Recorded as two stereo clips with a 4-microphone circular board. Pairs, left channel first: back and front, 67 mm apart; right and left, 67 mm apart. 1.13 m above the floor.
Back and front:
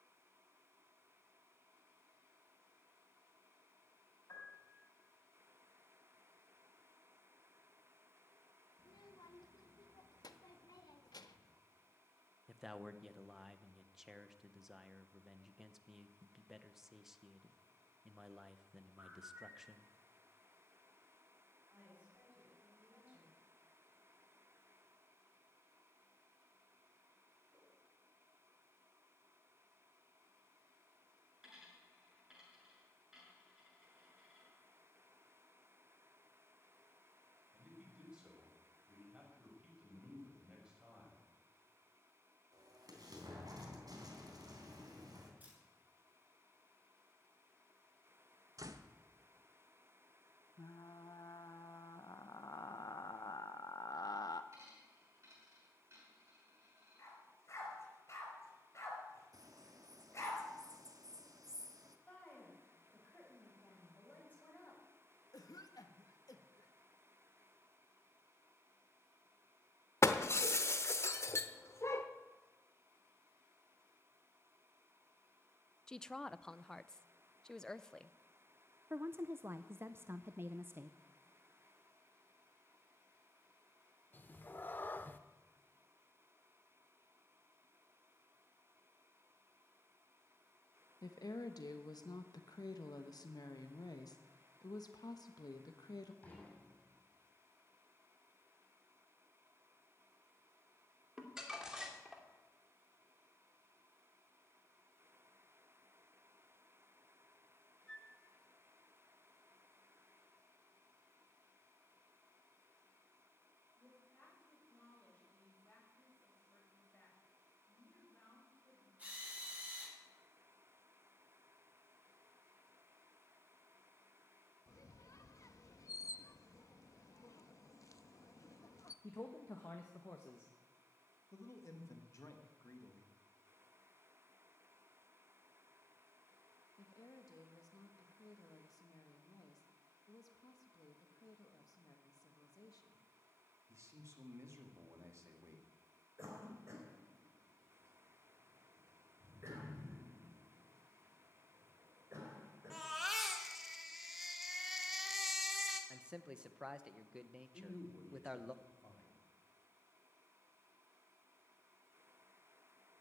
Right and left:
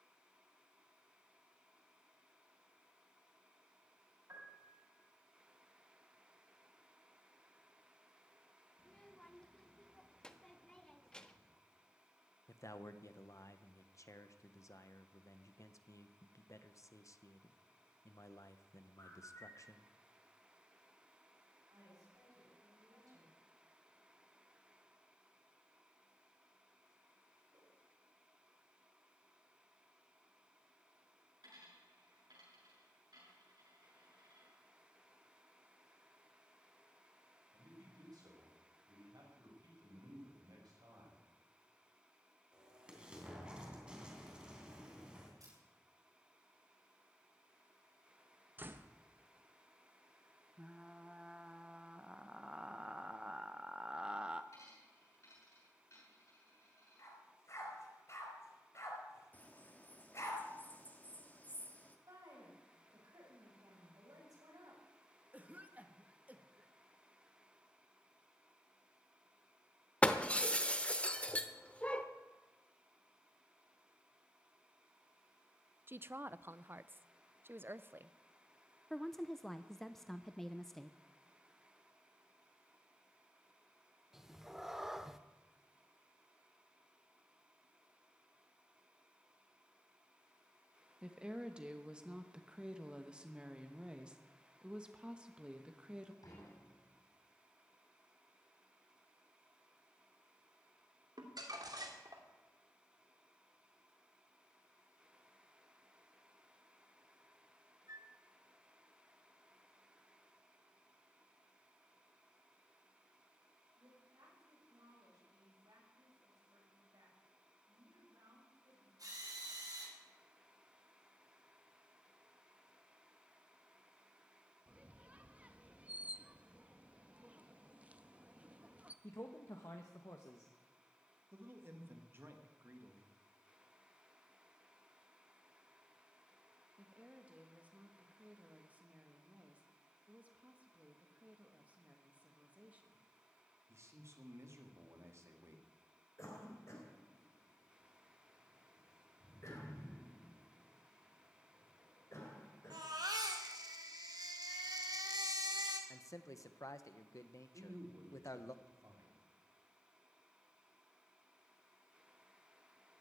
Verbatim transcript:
If thou wert yet alive and yet cherished a desire of revenge against me, it would be better satiated in my life than in my destruction. I expected it from the letter. If you did so, you would have to repeat the movement next time. She trod upon hearts. She was earthly. For once in his life, Zeb Stump had made a mistake. If Eridu was not the cradle of the Sumerian race, it was possibly the cradle... He told them to harness the horses. The little infant drank greedily. If Eridu was not the cradle of the Sumerian race, it was possibly the cradle of Sumerian civilization. He seems so miserable when I say wait. I'm simply surprised at your good nature with our look.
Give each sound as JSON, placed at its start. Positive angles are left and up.
{"t": 4.3, "sound": "a piano", "azimuth_deg": 140, "distance_m": 4.0}
{"t": 8.8, "sound": "a child speaking", "azimuth_deg": -165, "distance_m": 1.2}
{"t": 12.5, "sound": "a man speaking", "azimuth_deg": -85, "distance_m": 1.0}
{"t": 19.0, "sound": "a bird", "azimuth_deg": -55, "distance_m": 5.0}
{"t": 21.7, "sound": "a woman speaking", "azimuth_deg": 65, "distance_m": 9.0}
{"t": 27.5, "sound": "a whoosh", "azimuth_deg": 75, "distance_m": 8.0}
{"t": 31.4, "sound": "a dropped coin", "azimuth_deg": 80, "distance_m": 7.0}
{"t": 37.5, "sound": "a man speaking", "azimuth_deg": 75, "distance_m": 6.0}
{"t": 42.5, "sound": "an explosion", "azimuth_deg": 15, "distance_m": 3.5}
{"t": 45.4, "sound": "a camera shutter", "azimuth_deg": 65, "distance_m": 9.0}
{"t": 48.6, "sound": "a door slam", "azimuth_deg": 30, "distance_m": 1.0}
{"t": 50.6, "sound": "frying", "azimuth_deg": 165, "distance_m": 0.9}
{"t": 54.5, "sound": "a dropped coin", "azimuth_deg": -45, "distance_m": 7.0}
{"t": 57.0, "sound": "a dog barking", "azimuth_deg": -135, "distance_m": 5.0}
{"t": 59.3, "sound": "a bird", "azimuth_deg": -25, "distance_m": 1.2}
{"t": 62.1, "sound": "a woman speaking", "azimuth_deg": 110, "distance_m": 7.0}
{"t": 65.3, "sound": "a cough", "azimuth_deg": 155, "distance_m": 1.5}
{"t": 70.0, "sound": "breaking glass", "azimuth_deg": -155, "distance_m": 1.0}
{"t": 75.9, "sound": "a woman speaking", "azimuth_deg": 105, "distance_m": 0.5}
{"t": 78.9, "sound": "a woman speaking", "azimuth_deg": -10, "distance_m": 0.6}
{"t": 84.1, "sound": "a cat meowing", "azimuth_deg": 170, "distance_m": 0.8}
{"t": 91.0, "sound": "a woman speaking", "azimuth_deg": 165, "distance_m": 1.1}
{"t": 96.2, "sound": "dishes clattering", "azimuth_deg": -115, "distance_m": 7.5}
{"t": 101.2, "sound": "crumpling", "azimuth_deg": 80, "distance_m": 2.5}
{"t": 107.9, "sound": "a flute", "azimuth_deg": 100, "distance_m": 1.2}
{"t": 113.8, "sound": "a woman speaking", "azimuth_deg": 115, "distance_m": 7.0}
{"t": 119.0, "sound": "a drill", "azimuth_deg": 70, "distance_m": 7.5}
{"t": 124.7, "sound": "a squeak", "azimuth_deg": 155, "distance_m": 0.6}
{"t": 129.0, "sound": "a man speaking", "azimuth_deg": -130, "distance_m": 1.2}
{"t": 131.3, "sound": "a man speaking", "azimuth_deg": 145, "distance_m": 1.9}
{"t": 136.8, "sound": "a woman speaking", "azimuth_deg": 155, "distance_m": 1.7}
{"t": 143.7, "sound": "a man speaking", "azimuth_deg": 45, "distance_m": 1.9}
{"t": 146.2, "sound": "a cough", "azimuth_deg": -45, "distance_m": 4.5}
{"t": 152.7, "sound": "a baby crying", "azimuth_deg": 85, "distance_m": 1.9}
{"t": 155.9, "sound": "a man speaking", "azimuth_deg": -75, "distance_m": 1.0}
{"t": 157.5, "sound": "a man speaking", "azimuth_deg": 130, "distance_m": 3.5}